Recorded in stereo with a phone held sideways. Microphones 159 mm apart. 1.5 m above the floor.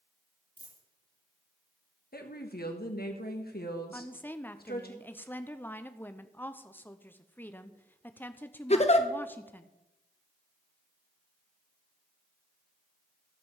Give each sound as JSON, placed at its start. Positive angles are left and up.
{"t": 0.6, "sound": "a dropped coin", "side_deg": -50, "distance_m": 3.5}
{"t": 2.1, "sound": "a woman speaking", "side_deg": 75, "distance_m": 1.8}
{"t": 3.9, "sound": "a woman speaking", "side_deg": 10, "distance_m": 0.8}
{"t": 8.7, "sound": "a giggle", "side_deg": 40, "distance_m": 0.9}